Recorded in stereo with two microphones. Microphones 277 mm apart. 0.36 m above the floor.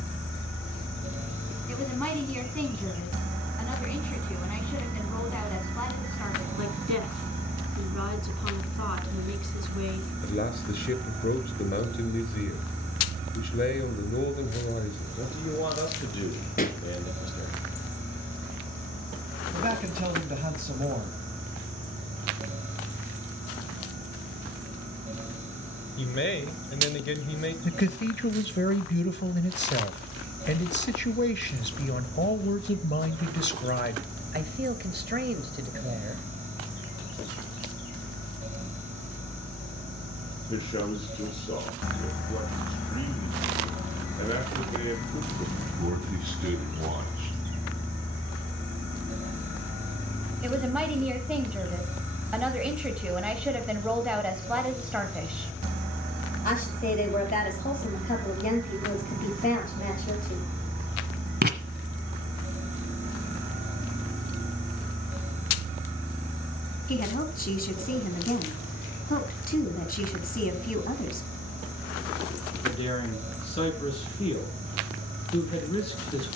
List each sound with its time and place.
1.7 s a woman speaking: 5° left (ahead or behind), 3.5 m
6.6 s a woman speaking: 75° right (ahead or behind), 3.5 m
10.2 s a man speaking: 35° left (ahead or behind), 1.3 m
15.2 s a man speaking: 15° left (ahead or behind), 5 m
16.6 s a pop: 30° left (ahead or behind), 1.1 m
19.5 s a man speaking: 35° right (ahead or behind), 2 m
26.0 s a man speaking: 40° left (ahead or behind), 1.4 m
27.6 s a man speaking: 40° left (ahead or behind), 1.3 m
34.3 s a man speaking: 35° right (ahead or behind), 1.2 m
40.5 s a man speaking: 15° left (ahead or behind), 5.5 m
45.8 s a man speaking: 35° right (ahead or behind), 2.5 m
50.4 s a woman speaking: 5° right (ahead or behind), 2 m
56.4 s a woman speaking: 30° left (ahead or behind), 9 m
61.4 s writing: 35° right (ahead or behind), 1.4 m
66.9 s a woman speaking: 30° left (ahead or behind), 3 m
72.6 s a man speaking: 20° left (ahead or behind), 5.5 m